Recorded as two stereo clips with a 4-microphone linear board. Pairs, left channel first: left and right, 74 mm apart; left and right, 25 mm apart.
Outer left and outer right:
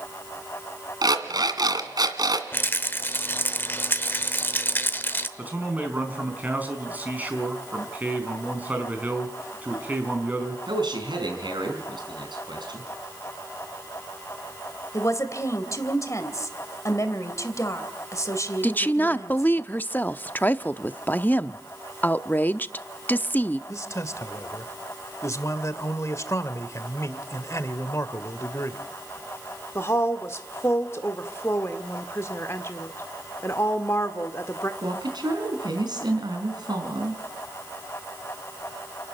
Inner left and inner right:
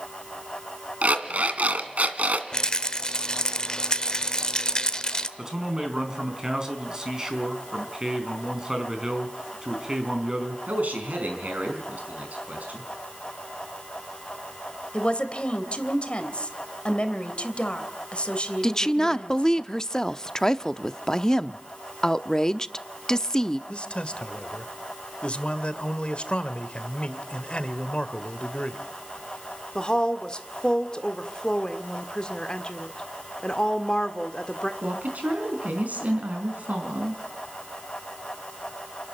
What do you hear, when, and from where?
1.0 s an alarm clock: 65° right (ahead or behind), 1.8 m
2.5 s a rattle: 30° left (ahead or behind), 1.0 m
5.4 s a man speaking: 20° right (ahead or behind), 4 m
10.7 s a man speaking: 80° right, 5 m
14.9 s a woman speaking: 45° left (ahead or behind), 3 m
18.6 s a woman speaking: 25° left (ahead or behind), 0.7 m
23.7 s a man speaking: 40° left (ahead or behind), 1.6 m
29.8 s a woman speaking: 35° left (ahead or behind), 1.5 m
34.8 s a woman speaking: 70° right (ahead or behind), 4.5 m